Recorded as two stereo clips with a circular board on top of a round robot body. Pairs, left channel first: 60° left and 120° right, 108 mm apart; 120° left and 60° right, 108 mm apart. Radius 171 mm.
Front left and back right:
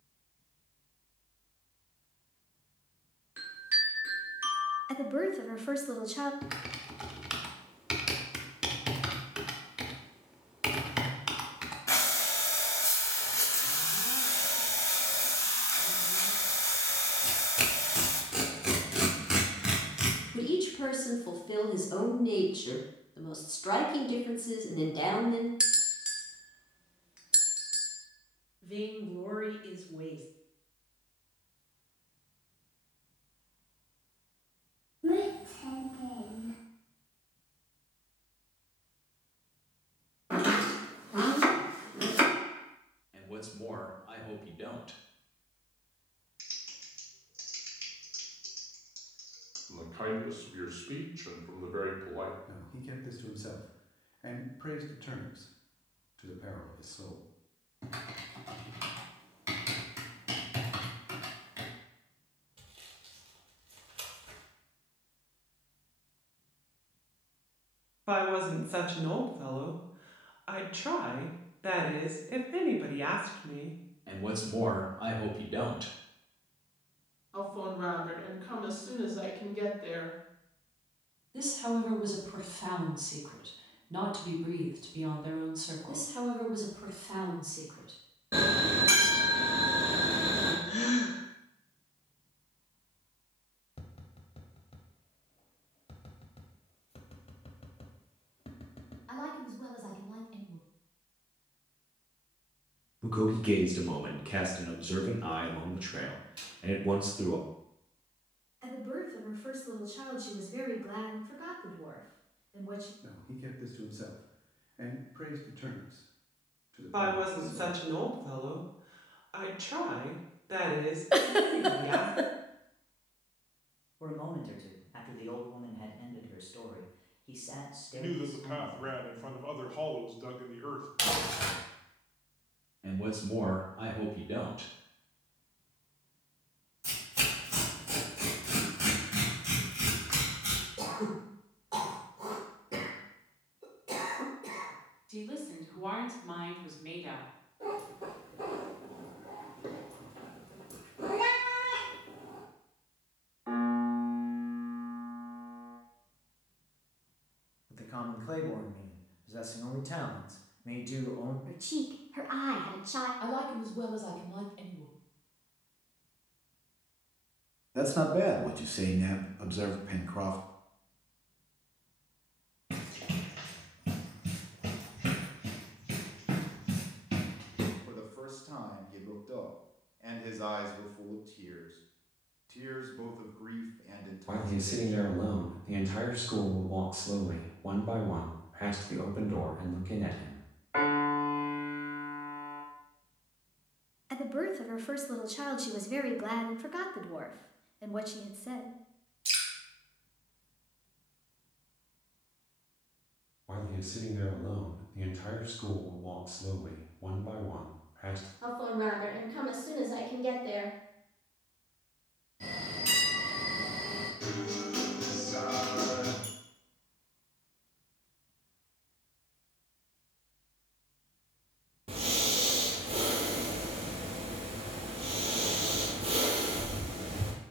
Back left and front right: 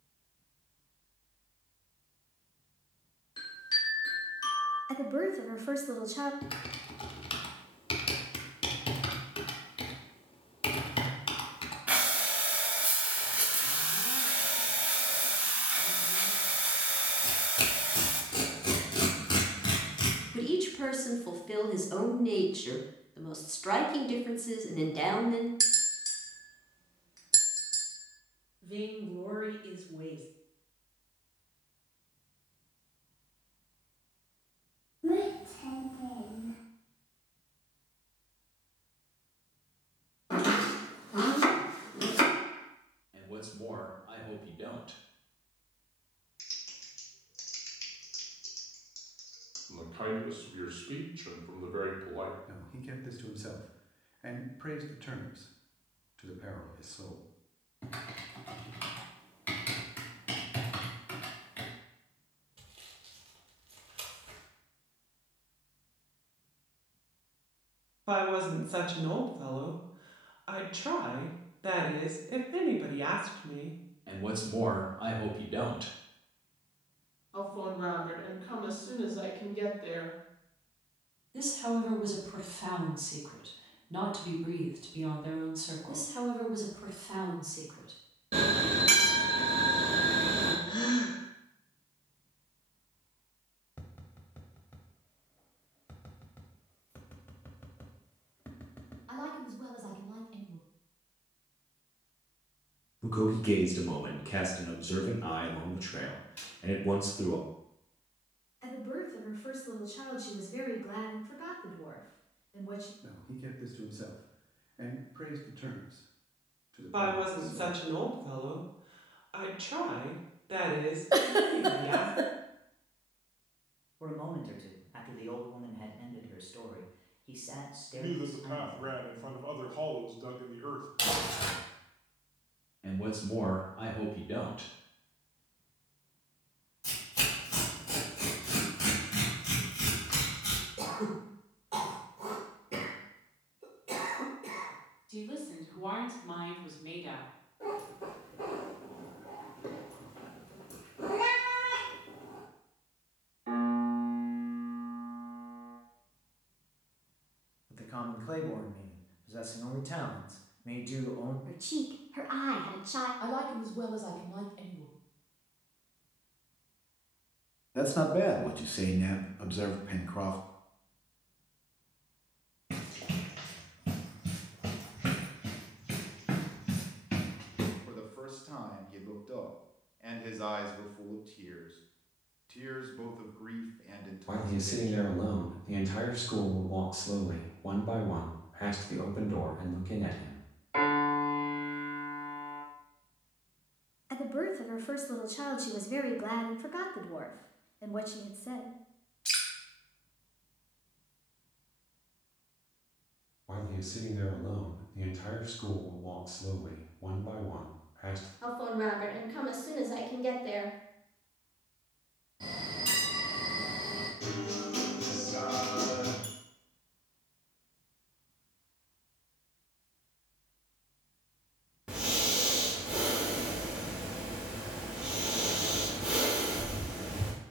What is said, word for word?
At the birth of her first little child, would each person fulfill his own nature, the most striking differences in endowment. Vainglory is waste. And what's more, I hope you don't. From the kindness of your speech and from the very polite... No, he kept this to himself, and praised the terms, to the peril of his soul. If I wasn't such an old fellow, I'd try, that is, if anybody asked me. And what's more, I hope you don't. I'll phone Robert and come as soon as I can get there. This, however, was a profound secret, not to be breathed beyond their own circle. This, however, was a profound secret. Mukoki gazed a moment, cast an observant eye along the trail, and at once threw up. At the birth of her first little child, she was very glad and forgot the dwarf. And what she... No, he kept this to himself, and praised the terms. To the if I wasn't such an old fellow, I'd try, that is, yeah. For a moment or two, after the old woman had ended her story, he sat staring. He knew that the path ran in front of other hollows dug in the earth. And what's more, I hope you don't. As he listened, Huarn's mind was made up. But the common Claiborne maiden, possessing only talents, made you own her cheek, her eye had a child. I like him as well as I can like anyone. That's not bad, what you say, Nab, observed Pencroft. For the first time he looked up, and his eyes were full of tears. Tears both of grief and intoxication. While he is sitting there alone, the entire school will walk slowly, one by one, past the open door and look in at him. At the birth of her first little child, she was very glad and forgot the dwarf and what she had said. While he is sitting there alone, the entire school will walk slowly, one by one, past... I'll phone Robert and come as soon as I can get there.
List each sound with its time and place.
3.4 s a chime: 170° left, 1.2 m
4.9 s a woman speaking: 40° right, 0.8 m
6.4 s typing on a keyboard: 155° left, 0.5 m
11.9 s breathing: 10° left, 0.8 m
17.2 s tearing paper: 155° left, 1.0 m
20.3 s a woman speaking: 35° left, 1.1 m
25.6 s a bell: 45° right, 1.1 m
28.6 s a woman speaking: 35° right, 1.4 m
35.0 s a child speaking: straight behind, 1.0 m
40.3 s chopping: 165° left, 2 m
43.1 s a man speaking: 30° right, 1.2 m
46.4 s typing on a keyboard: 175° left, 1.4 m
49.7 s a man speaking: 70° right, 1.3 m
52.5 s a man speaking: 20° left, 1.2 m
57.8 s typing on a keyboard: 175° right, 1.4 m
62.6 s sawing: 90° right, 1.0 m
68.1 s a woman speaking: 55° right, 1.2 m
74.1 s a man speaking: 85° right, 1.3 m
77.3 s a woman speaking: 150° left, 2 m
81.3 s a woman speaking: 80° right, 1.6 m
85.9 s a woman speaking: 95° right, 1.5 m
88.3 s a bell: 55° right, 1.0 m
90.6 s a gasp: 70° left, 0.6 m
93.8 s tapping: 50° left, 0.7 m
99.1 s a woman speaking: 25° right, 1.7 m
103.0 s a man speaking: 165° left, 1.4 m
106.4 s a snare drum: 165° right, 1.9 m
108.6 s a woman speaking: 175° left, 2.5 m
113.0 s a man speaking: 80° right, 1.3 m
116.9 s a woman speaking: 75° right, 1.4 m
121.1 s a giggle: 40° right, 0.8 m
124.0 s a man speaking: 10° left, 1.1 m
127.9 s a man speaking: 40° right, 1.2 m
131.0 s crumpling: 145° left, 1.4 m
132.8 s a man speaking: 170° right, 1.1 m
136.8 s tearing paper: 175° left, 1.7 m
140.8 s throat clearing: 70° right, 1.3 m
145.1 s a woman speaking: 155° left, 2 m
147.6 s a cat meowing: straight behind, 1.6 m
153.5 s a piano: 50° right, 1.2 m
157.7 s a man speaking: 80° left, 1.1 m
161.5 s a woman speaking: 90° right, 0.8 m
163.2 s a woman speaking: 65° left, 0.9 m
167.8 s a man speaking: 175° right, 1.0 m
172.7 s running footsteps: 75° right, 1.3 m; by 177.7 s 165° right, 2.5 m
177.8 s a man speaking: 135° right, 1.1 m
184.3 s a man speaking: 170° left, 2 m
190.7 s a piano: 55° right, 2.0 m
194.1 s a woman speaking: 155° left, 0.8 m
199.2 s dripping: 155° right, 0.6 m
203.5 s a man speaking: 110° left, 1.2 m
208.4 s a woman speaking: 150° right, 1.8 m
212.4 s a bell: 110° right, 1.2 m
214.2 s a guitar: 150° left, 2 m
216.2 s a squeak: 165° right, 1.1 m
221.9 s breathing: 140° right, 1.1 m